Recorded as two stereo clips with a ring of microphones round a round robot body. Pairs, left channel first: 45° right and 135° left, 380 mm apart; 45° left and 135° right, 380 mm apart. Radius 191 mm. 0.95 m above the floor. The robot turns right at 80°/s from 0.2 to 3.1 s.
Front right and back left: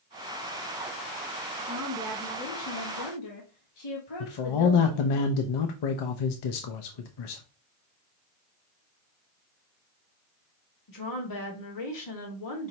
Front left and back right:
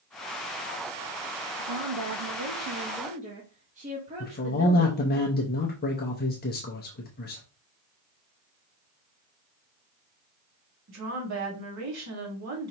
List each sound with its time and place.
1.6 s a woman speaking: 175° left, 1.3 m; by 5.2 s 65° right, 1.3 m
4.2 s a man speaking: 20° right, 0.7 m
10.9 s a woman speaking: 85° right, 1.8 m